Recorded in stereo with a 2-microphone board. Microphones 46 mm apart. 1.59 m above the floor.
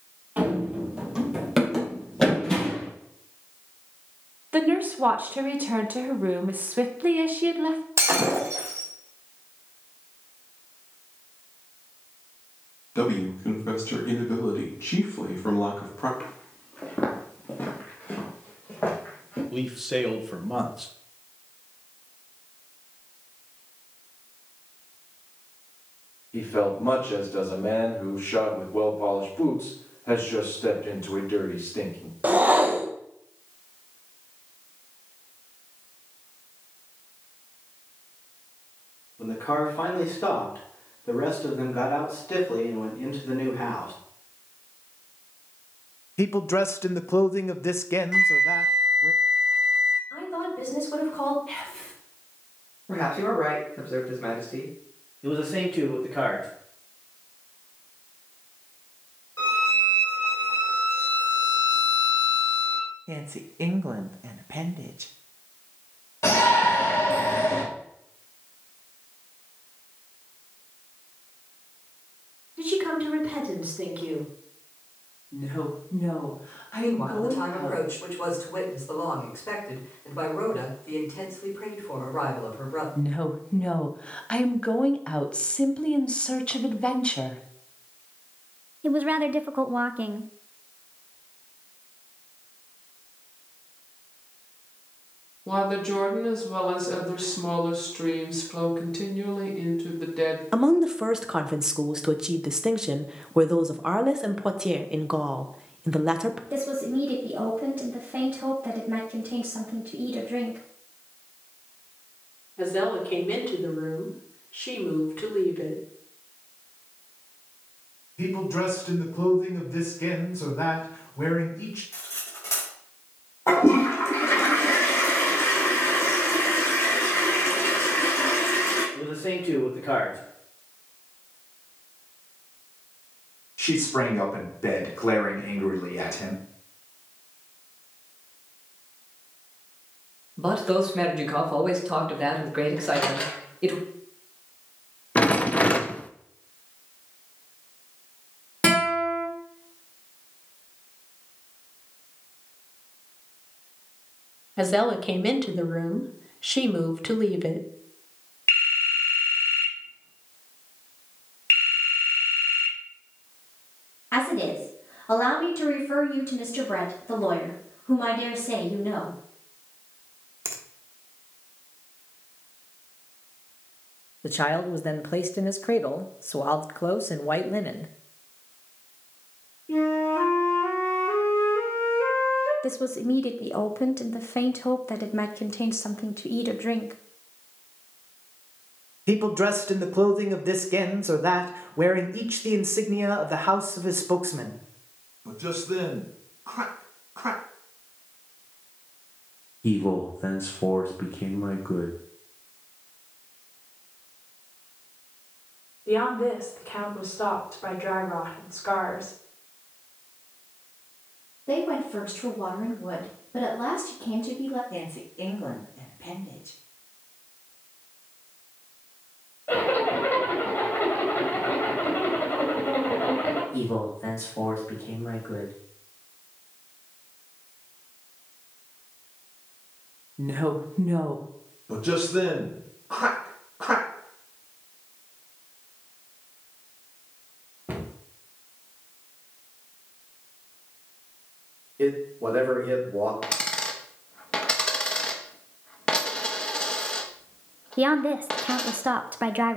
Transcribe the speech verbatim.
The nurse watched her return to her room as swiftly as she had left. W confessed her inability, chiefly from lack of prep. Leaf sailed for months. He felt much as does a man who, shod with well-polished boots, has just stepped into a dirty, stinking. When the car finally stopped, the rest of them got out stiffly and went into the new house. People dressed in the clothing of this gens or that. I thought business would have called F. Perhaps you are right, observed His Majesty. It was the same too with the cards. Fancy England and appendage. Did she come to repentance, think you? No, no. Meanwhile, the time approached which was to witness the long expected, and by Rhoda, the intensely prayed for arrival of her brother. No, no. I am going out simply in search of adventure. It was rather difficult walking. While the Jordan as well as other smaller streams flow continually into the dead. Among the first convent schools to achieve distinction were those of Arles and Poitiers in Gaul. In the latter, this was immediately opened in the faint hope that it might contain something to eat or drink. As Ella came into the room, she moved to leave it. People dressed in the clothing of this gens or that, wearing each... The same too with the cards. She sprang up in bed, glaring angrily at him. But though Smerdjikov always talked of that with great excitement, it... As Ella came into the room, she moved to leave it. As it is, allow me to refer you to Mister Brent, the lawyer, whom I dare say you know. The child was then placed in his cradle, swathed close in white linen. This was immediately opened in the faint hope that it might contain something to eat or drink. People dressed in the clothing of this gens or that, wearing each the insignia of the house of his spokesman. But just then, crack, crack. Evil thenceforth became my good. Beyond this, the Count was stopped by dry rot and scars. They went first for water and wood, but at last he came to be left fancy England and appendage. Evil thenceforth became my good. No, no. But just then, crack, crack. It, whatever it was. Beyond this, the Count was stopped by dry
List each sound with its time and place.
0.4 s running footsteps: 30° right (ahead or behind), 3 m; by 2.9 s 20° left (ahead or behind), 3.5 m
4.5 s a woman speaking: 40° right (ahead or behind), 1.3 m
8.0 s breaking glass: 70° right (ahead or behind), 2.5 m
12.9 s a man speaking: 70° left (ahead or behind), 2.5 m
16.2 s footsteps: 25° left (ahead or behind), 1.8 m; by 19.4 s 40° left (ahead or behind), 3 m
19.5 s a man speaking: 5° right (ahead or behind), 1.4 m
26.3 s a man speaking: 80° left, 4.5 m
32.2 s a whoosh: 35° right (ahead or behind), 1.0 m
39.2 s a man speaking: 65° left (ahead or behind), 3.5 m
46.2 s a man speaking: 60° left (ahead or behind), 0.6 m
48.1 s a flute: 15° right (ahead or behind), 0.9 m
50.1 s a woman speaking: 75° left (ahead or behind), 5.5 m
51.5 s whispering: 15° left (ahead or behind), 3 m
52.9 s a man speaking: 45° left (ahead or behind), 2.5 m
55.2 s a man speaking: 10° left (ahead or behind), 1.8 m
59.4 s a violin: 85° left, 5 m
63.1 s a woman speaking: 65° right (ahead or behind), 0.6 m
66.2 s a shout: 85° left, 4.5 m
72.6 s a woman speaking: 30° right (ahead or behind), 4 m
75.3 s a woman speaking: 75° left (ahead or behind), 3.5 m
76.8 s a woman speaking: 65° left (ahead or behind), 5.5 m
83.0 s a woman speaking: 25° left (ahead or behind), 1.0 m
88.8 s a woman speaking: 35° right (ahead or behind), 0.5 m
95.5 s a woman speaking: 15° left (ahead or behind), 3 m
100.5 s a woman speaking: 15° right (ahead or behind), 1.0 m
106.5 s a woman speaking: 35° right (ahead or behind), 2 m
112.6 s a woman speaking: 40° left (ahead or behind), 3.5 m
118.2 s a man speaking: 85° left, 5 m
121.9 s cutlery clinking: 80° left, 4 m
123.5 s a toilet flushing: 70° left (ahead or behind), 3.5 m
128.9 s a man speaking: 85° left, 4 m
133.6 s a man speaking: 80° left, 3 m
140.4 s a man speaking: 15° right (ahead or behind), 3 m
142.8 s a microwave: 25° left (ahead or behind), 2.0 m
145.2 s a rattle: 30° left (ahead or behind), 0.6 m
148.6 s a guitar: 25° left (ahead or behind), 3.5 m
154.6 s a woman speaking: 5° left (ahead or behind), 0.8 m
158.5 s a phone ringing: 65° left (ahead or behind), 1.5 m
164.1 s a woman speaking: 60° left (ahead or behind), 3 m
170.4 s a finger snap: 65° right (ahead or behind), 1.3 m
174.2 s a man speaking: 50° left (ahead or behind), 0.7 m
179.7 s a flute: 70° left (ahead or behind), 4.5 m
182.6 s a woman speaking: 60° left (ahead or behind), 0.8 m
189.1 s a man speaking: 55° right (ahead or behind), 1.1 m
195.2 s a man speaking: 70° right (ahead or behind), 2.0 m
199.6 s a man speaking: 50° left (ahead or behind), 0.9 m
205.9 s a woman speaking: 70° left (ahead or behind), 5.5 m
211.5 s a woman speaking: 65° left (ahead or behind), 3.5 m
214.7 s a woman speaking: 75° left (ahead or behind), 4.5 m
219.5 s a zipper: 55° left (ahead or behind), 2.5 m
223.5 s a man speaking: 65° left (ahead or behind), 4 m
230.2 s a woman speaking: 50° right (ahead or behind), 1.2 m
231.7 s a man speaking: 15° right (ahead or behind), 2.5 m
237.7 s a cupboard door: 40° right (ahead or behind), 1.6 m
241.8 s a man speaking: 45° right (ahead or behind), 2.5 m
243.2 s a dropped coin: 20° left (ahead or behind), 0.9 m
247.8 s a woman speaking: 40° right (ahead or behind), 0.6 m